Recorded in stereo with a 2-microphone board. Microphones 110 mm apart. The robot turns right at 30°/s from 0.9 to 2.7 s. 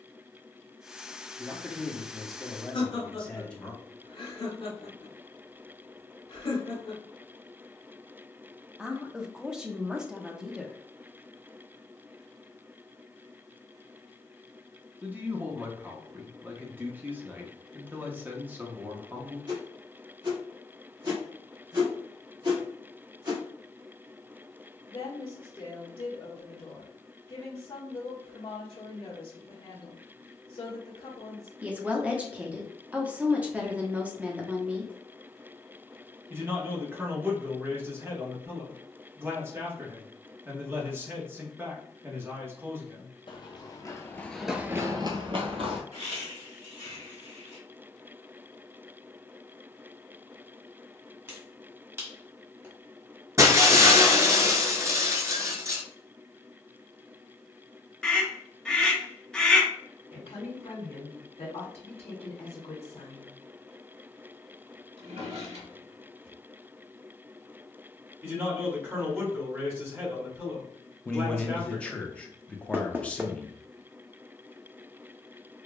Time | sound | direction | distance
1.4 | a man speaking | 25° right | 0.7 m
2.7 | laughter | 55° left (ahead or behind) | 1.8 m
8.8 | a woman speaking | 5° right (ahead or behind) | 0.6 m
15.0 | a man speaking | 15° right (ahead or behind) | 0.8 m
19.5 | a whoosh | 45° right (ahead or behind) | 1.4 m
24.9 | a woman speaking | 45° left (ahead or behind) | 1.2 m
31.6 | a woman speaking | 10° right (ahead or behind) | 0.8 m
36.3 | a man speaking | 20° right (ahead or behind) | 0.9 m
43.3 | running footsteps | 45° left (ahead or behind) | 1.1 m
45.9 | laughter | 45° left (ahead or behind) | 1.2 m
51.3 | a finger snap | 25° right (ahead or behind) | 1.5 m
53.4 | breaking glass | 30° right (ahead or behind) | 0.9 m
58.0 | a scream | 5° left (ahead or behind) | 0.8 m
60.1 | a woman speaking | 65° left (ahead or behind) | 1.6 m
65.0 | a drawer | 85° right | 1.3 m
68.2 | a man speaking | 20° right (ahead or behind) | 1.5 m
71.0 | a man speaking | 10° left (ahead or behind) | 0.6 m
72.7 | knocking | 20° right (ahead or behind) | 0.6 m